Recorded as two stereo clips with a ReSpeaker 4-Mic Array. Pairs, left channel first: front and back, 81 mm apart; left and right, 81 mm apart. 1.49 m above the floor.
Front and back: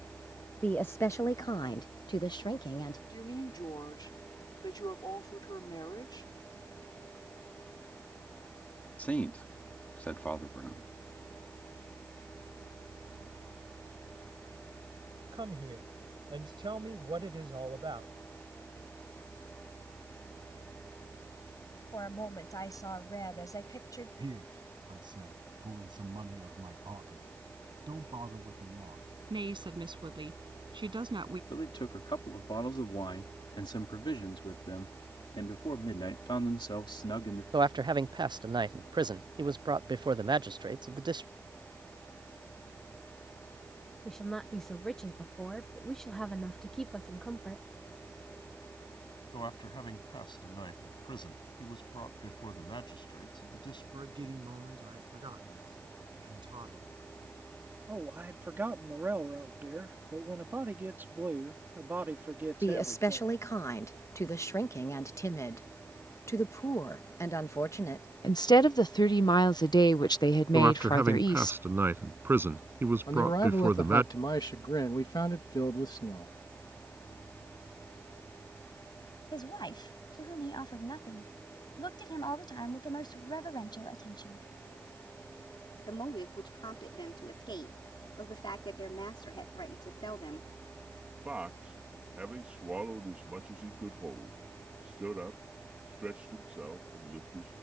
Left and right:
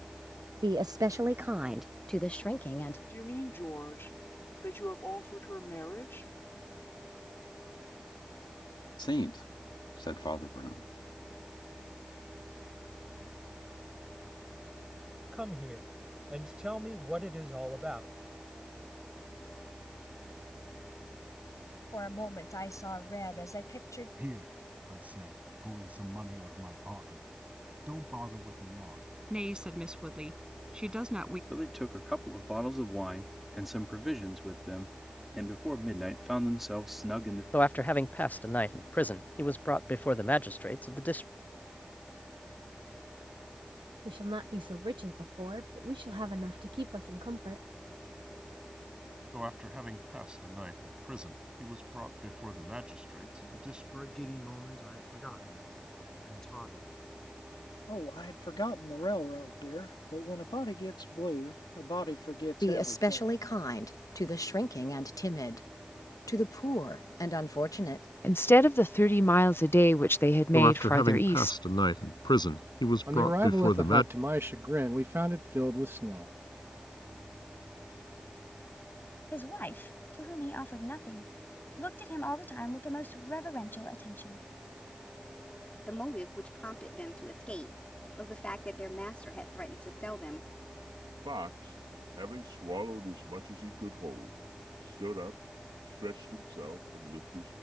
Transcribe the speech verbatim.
Be especially kind to the shrinking ant. You mean, George, that you have offered her marriage? Saint, said Father Brown. Come here and tell me what it is all about. For a moment I saw red as I pictured... Here, I said, pulling some money out of my pocket. Don't bother with the law. Nay, said Miss Woodley. She does not weep. So they took a couple of bottles of wine and some provisions with them, and before midnight found themselves snug in the... So after having passed a night in prison, he was brought before the magistrates of the district. We shall not be so rich as before, but we shall have enough to keep us in comfort. So after having passed a night in prison, he was brought before the magistrates of the district. For a giddy moment I had forgotten and Father. Oh, I had forgotten the railroad, dear, but when a body gets blue, a body forgets Be everything. Especially kind to the shrinking and timid, to the poor and unfortunate. Instead of the thirty miles a day which they had made so farther east. After having passed a night in prison, he was On brought the before the mat. To my chagrin, we found it filled with snow. His wife, to whom he offered nothing, looked at him all the time with the most reverential attention. The motive which prompted them to escape was the fact that their master had threatened to sell them. Fox, having swallowed as much as he could hold, stood up, stretched himself, and lifted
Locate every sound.
0.6 s a woman speaking: 70° right; by 3.0 s 30° left
3.1 s a woman speaking: 30° left
9.0 s a man speaking: 70° left
15.3 s a woman speaking: 170° right
21.9 s a woman speaking: 40° left
24.2 s a man speaking: 165° right
29.3 s a woman speaking: 170° right
31.5 s a man speaking: 5° right
37.5 s a man speaking: 160° left
44.0 s a woman speaking: 85° right
49.3 s a man speaking: 10° right
53.9 s a man speaking: 175° left
57.9 s a man speaking: 115° left
62.6 s a woman speaking: 50° left
68.2 s a woman speaking: 30° left
70.5 s a man speaking: 115° left
73.1 s a man speaking: 30° right
79.3 s a woman speaking: 25° left
85.9 s a woman speaking: 15° left
91.2 s a man speaking: 105° right